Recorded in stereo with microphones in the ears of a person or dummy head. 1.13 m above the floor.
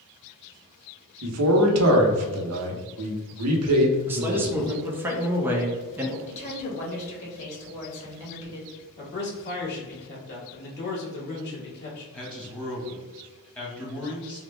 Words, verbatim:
Before retiring for the night, we repaid... The slightest movement would frighten him away, and... He turned her wonder-stricken face towards him and repeated, "A brisk fire should be kept up, and the doors of the room should be kept..." Hatches were open. Afterwards,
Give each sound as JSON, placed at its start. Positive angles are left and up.
{"t": 1.2, "sound": "a man speaking", "side_deg": -80, "distance_m": 0.8}
{"t": 4.1, "sound": "a man speaking", "side_deg": -10, "distance_m": 0.7}
{"t": 6.3, "sound": "a woman speaking", "side_deg": 40, "distance_m": 1.8}
{"t": 9.0, "sound": "a man speaking", "side_deg": 55, "distance_m": 1.9}
{"t": 12.1, "sound": "a man speaking", "side_deg": 10, "distance_m": 1.2}